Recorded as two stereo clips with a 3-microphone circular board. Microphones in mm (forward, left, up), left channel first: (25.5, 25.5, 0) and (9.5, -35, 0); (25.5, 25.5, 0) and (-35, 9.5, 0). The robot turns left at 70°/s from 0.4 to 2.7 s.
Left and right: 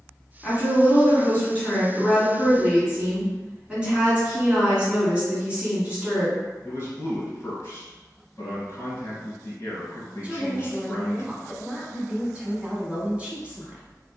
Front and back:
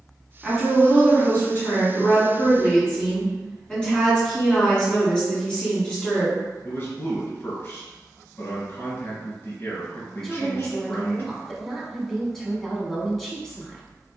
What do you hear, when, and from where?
0.4 s a woman speaking: 110° left, 1.9 m; by 6.3 s 50° right, 1.9 m
6.6 s a man speaking: 35° left, 2.0 m
10.2 s a woman speaking: 65° right, 1.1 m